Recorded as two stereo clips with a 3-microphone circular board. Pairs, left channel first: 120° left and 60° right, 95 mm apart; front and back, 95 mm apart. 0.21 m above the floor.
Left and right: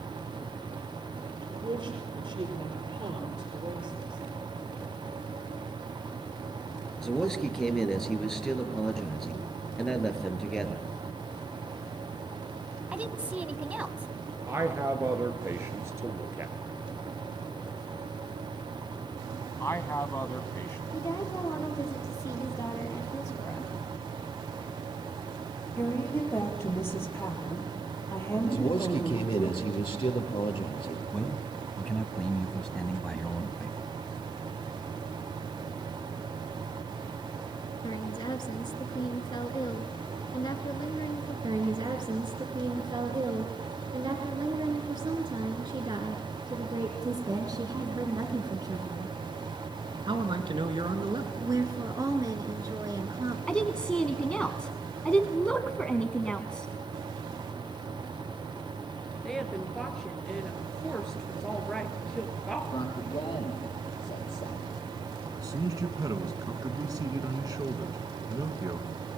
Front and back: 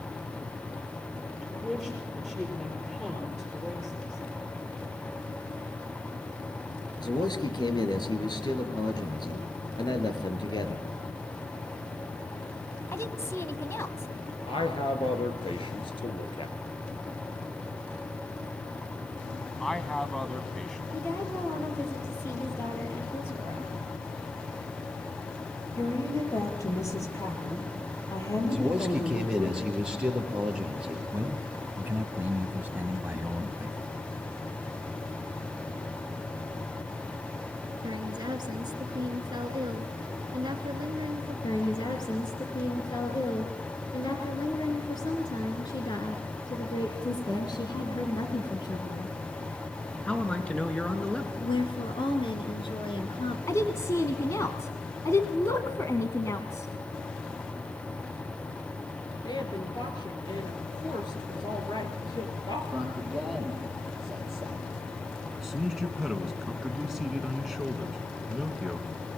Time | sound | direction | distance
1.4 | a woman speaking | 75° right | 5 m
7.0 | a man speaking | 35° left | 4 m
12.9 | a woman speaking | straight ahead | 1.4 m
14.5 | a man speaking | 5° right | 3 m
19.6 | a man speaking | 80° left | 1.3 m
20.9 | a woman speaking | 60° left | 5.5 m
25.8 | a woman speaking | 55° left | 5.5 m
28.5 | a man speaking | 100° left | 5.5 m
31.1 | a man speaking | 175° right | 1.0 m
37.8 | a woman speaking | 150° left | 3 m
41.4 | a woman speaking | 35° right | 3 m
47.0 | a woman speaking | 25° right | 2.5 m
50.1 | a man speaking | 80° right | 3.5 m
51.4 | a woman speaking | 15° right | 2.5 m
53.5 | a woman speaking | 40° left | 1.4 m
59.2 | a woman speaking | 35° left | 4 m
62.7 | a man speaking | 90° left | 7 m
65.4 | a man speaking | 95° right | 2.5 m